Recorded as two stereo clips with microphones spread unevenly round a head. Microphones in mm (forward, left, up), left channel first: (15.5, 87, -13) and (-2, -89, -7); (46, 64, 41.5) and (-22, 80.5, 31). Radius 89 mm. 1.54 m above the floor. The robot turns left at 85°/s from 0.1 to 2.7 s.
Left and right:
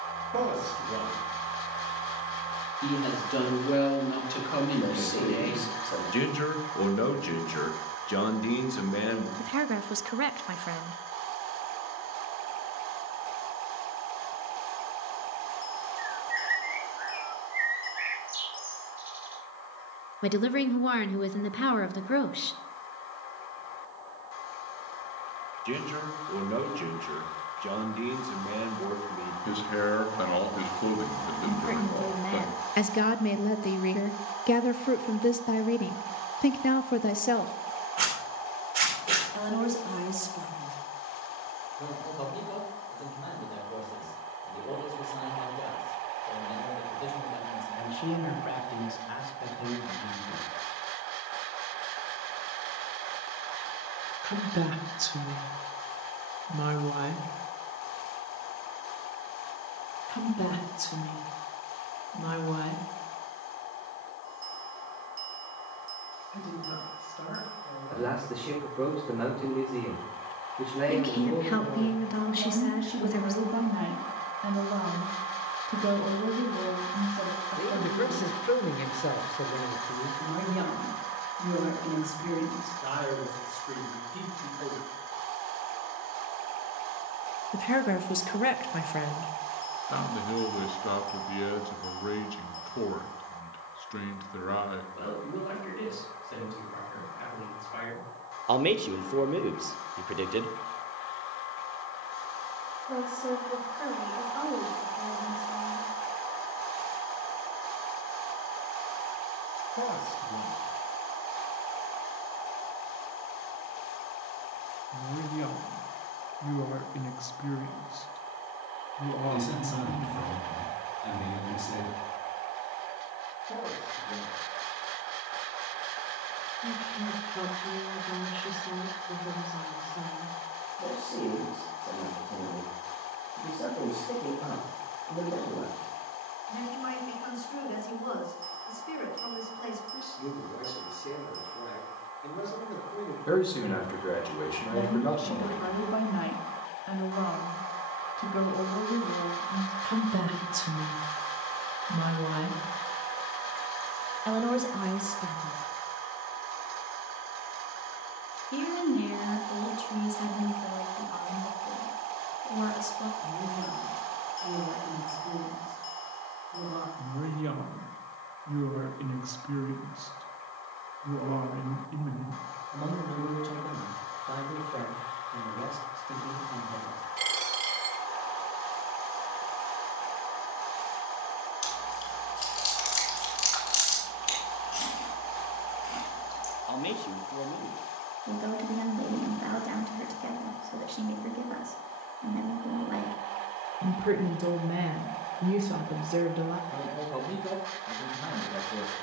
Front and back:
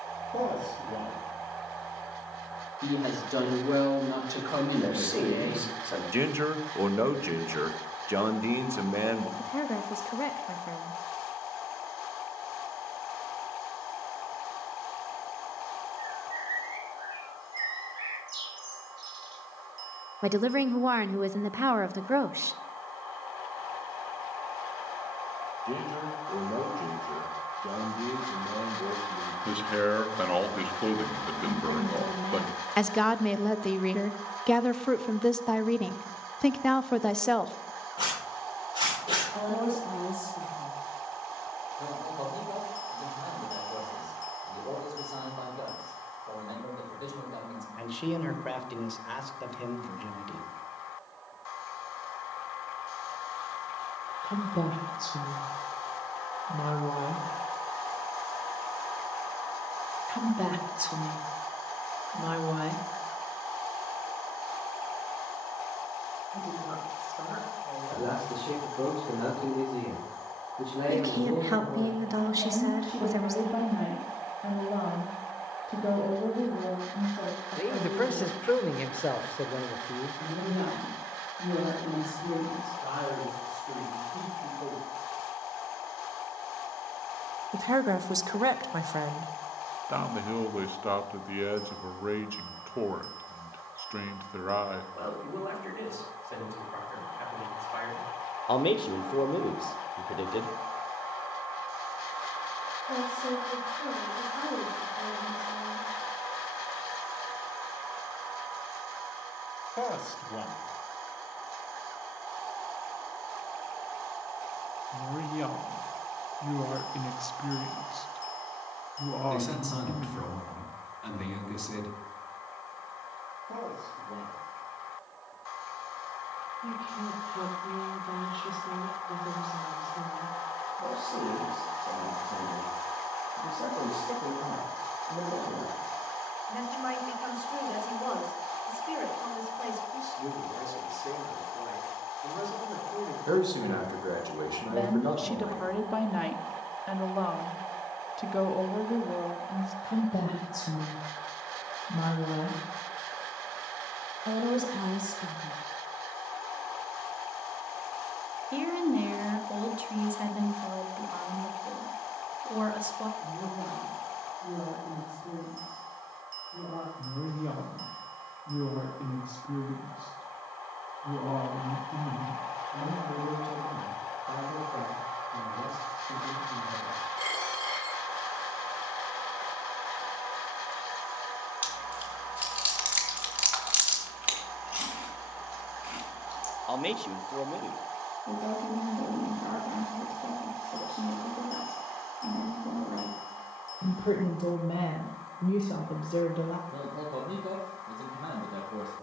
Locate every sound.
0.3 s a man speaking: 35° right, 3.5 m; by 1.2 s 110° right, 3.5 m
2.8 s a woman speaking: 130° left, 3 m
4.8 s a man speaking: 95° left, 2.5 m
6.1 s a man speaking: 110° left, 1.0 m
9.4 s a woman speaking: 85° right, 0.5 m
16.0 s a bird: 170° right, 1.1 m
20.2 s a woman speaking: 110° left, 0.5 m
25.6 s a man speaking: 145° right, 1.4 m
29.4 s a man speaking: 90° left, 1.0 m
31.4 s a woman speaking: 165° left, 0.9 m
32.8 s a woman speaking: 55° left, 0.5 m
38.0 s a zipper: 135° right, 3 m
39.3 s a woman speaking: 115° right, 2.5 m
41.8 s a man speaking: 140° left, 4.5 m
47.8 s a man speaking: 70° left, 1.7 m
54.2 s a woman speaking: 70° right, 1.0 m
60.1 s a woman speaking: 95° left, 1.6 m
66.3 s a woman speaking: 115° left, 5 m
67.9 s a man speaking: 175° right, 3 m
70.9 s a woman speaking: 130° left, 1.7 m
72.3 s a woman speaking: 100° right, 1.5 m
77.6 s a man speaking: 55° left, 1.1 m
80.2 s a woman speaking: 135° right, 4 m
82.8 s a man speaking: 145° right, 4 m
87.5 s a woman speaking: 130° left, 0.8 m
89.9 s a man speaking: 110° left, 0.9 m
94.9 s a man speaking: 115° left, 6.5 m
98.5 s a man speaking: 45° right, 0.7 m
102.9 s a woman speaking: straight behind, 3 m
109.8 s a man speaking: 65° left, 1.8 m
114.9 s a woman speaking: 65° left, 0.8 m
119.3 s a man speaking: 80° left, 4.5 m
123.5 s a man speaking: 135° left, 3 m
126.6 s a woman speaking: 175° right, 3 m
130.8 s a man speaking: 150° left, 2 m
136.5 s a woman speaking: 90° left, 3 m
139.9 s a man speaking: 125° left, 4 m
143.3 s a man speaking: 150° left, 1.9 m
144.7 s a woman speaking: 80° left, 1.0 m
149.8 s a woman speaking: 75° right, 1.4 m
154.2 s a woman speaking: straight behind, 1.4 m
158.5 s a woman speaking: 100° left, 1.9 m
163.2 s a woman speaking: 120° right, 4 m
167.0 s a woman speaking: 115° right, 2 m
172.7 s a man speaking: 155° right, 2.5 m
177.2 s a dropped coin: 125° right, 6.5 m
181.6 s chewing: 95° left, 3 m
186.7 s a man speaking: 85° left, 0.9 m
188.3 s a woman speaking: 125° right, 2.5 m
193.8 s a woman speaking: 55° right, 0.8 m
196.7 s a man speaking: 160° left, 1.8 m